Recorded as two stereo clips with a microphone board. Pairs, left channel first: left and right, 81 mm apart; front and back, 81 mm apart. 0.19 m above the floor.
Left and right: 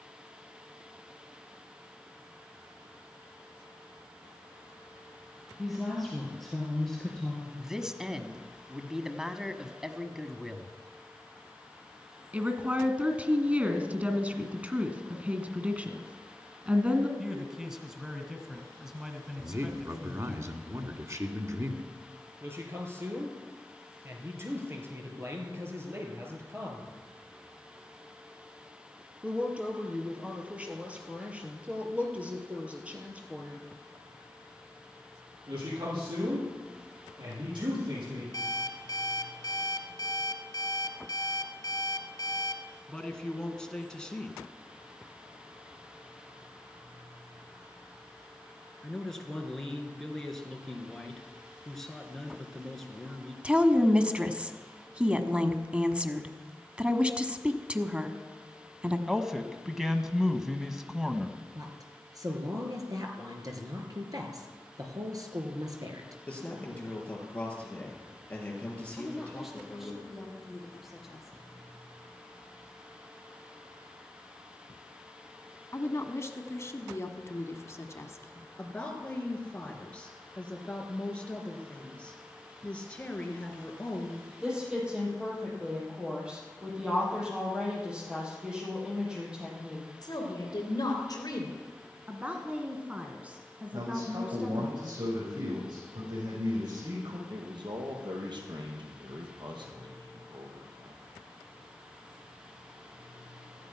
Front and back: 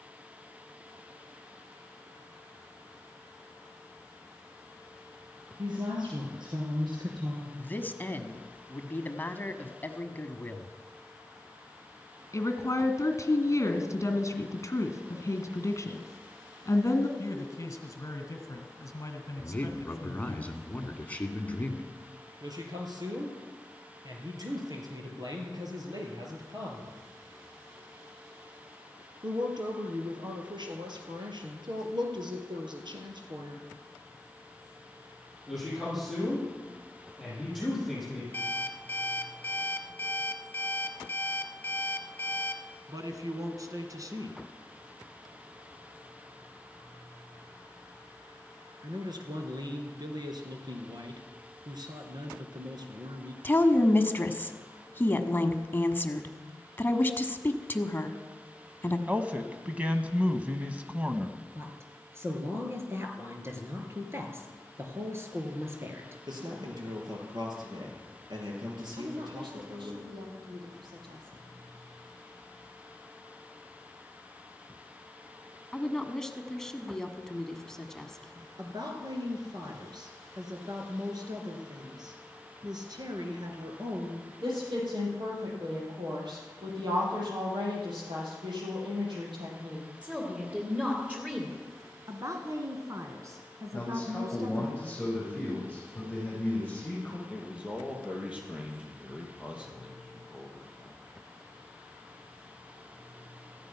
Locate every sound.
5.6 s a woman speaking: straight behind, 4 m; by 7.5 s 170° left, 3 m
7.6 s a man speaking: 15° right, 1.1 m
12.3 s a woman speaking: 30° right, 2 m
17.2 s a man speaking: 10° right, 1.5 m
19.4 s a man speaking: 60° right, 2.0 m
22.4 s a man speaking: 145° right, 4 m
29.2 s a woman speaking: 165° right, 3.5 m
35.5 s a man speaking: 90° right, 8.5 m
38.3 s an alarm clock: 65° left, 1.3 m
42.9 s a man speaking: 165° left, 2.0 m
48.8 s a man speaking: 175° left, 2.5 m
53.4 s a woman speaking: 30° right, 1.2 m
59.1 s a man speaking: 160° right, 1.2 m
61.5 s a woman speaking: 125° right, 3 m
66.3 s a man speaking: 165° left, 5 m
69.0 s a woman speaking: 175° right, 5 m
75.7 s a woman speaking: 80° left, 1.2 m
78.6 s a woman speaking: 165° left, 3.5 m
84.4 s a woman speaking: 170° right, 7.5 m
90.0 s a woman speaking: 110° left, 2.5 m
92.1 s a woman speaking: 155° right, 1.8 m
93.7 s a man speaking: 70° right, 9.5 m
97.3 s a man speaking: 105° right, 4.5 m